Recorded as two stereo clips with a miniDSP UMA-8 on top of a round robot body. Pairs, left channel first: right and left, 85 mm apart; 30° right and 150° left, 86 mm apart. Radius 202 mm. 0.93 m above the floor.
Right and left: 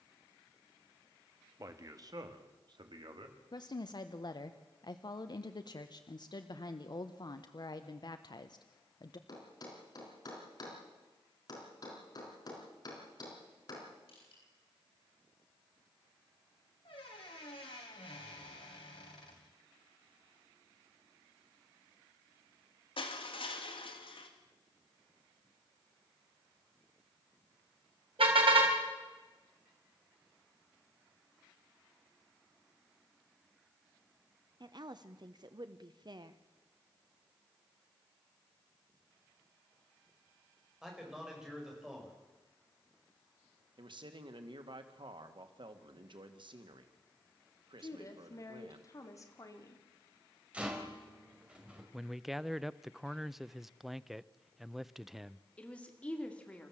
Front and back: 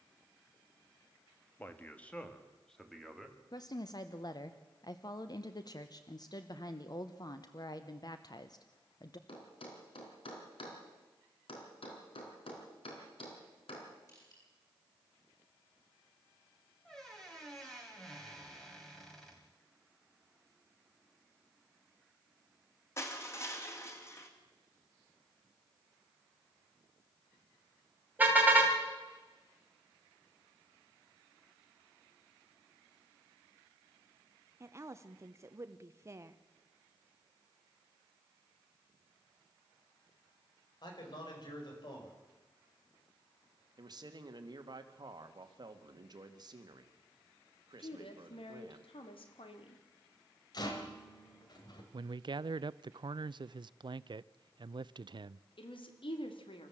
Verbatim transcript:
My dear sir, said the other. Thrusting aside the letter, I followed into the church and stood behind the old font where I had been baptized. A do- And Allison thinks it wouldn't be fair. I could not endure the thought. They were sitting in a nearby car while Feldman enjoyed the scenery. Chris Judith married Thomas Quiney. When we gathered up the corners of his blanket and lifted him, it was either three or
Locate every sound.
1.6 s a man speaking: 40° left, 1.8 m; by 3.4 s 60° left, 2.5 m
3.5 s a woman speaking: 65° right, 1.1 m
9.3 s a thud: 45° right, 4 m
14.1 s crushing: 80° right, 7 m
16.9 s a squeak: 115° right, 0.8 m
23.0 s crushing: 90° right, 2.5 m
28.2 s a car horn: 80° left, 3.5 m
34.6 s a woman speaking: 100° left, 1.1 m
40.8 s a man speaking: 5° left, 5.5 m
43.8 s a man speaking: 110° left, 2 m
47.8 s a woman speaking: 40° right, 2.5 m
50.5 s a rattle: 10° left, 2 m
51.9 s a man speaking: 175° left, 0.6 m
55.6 s a woman speaking: 15° right, 2.5 m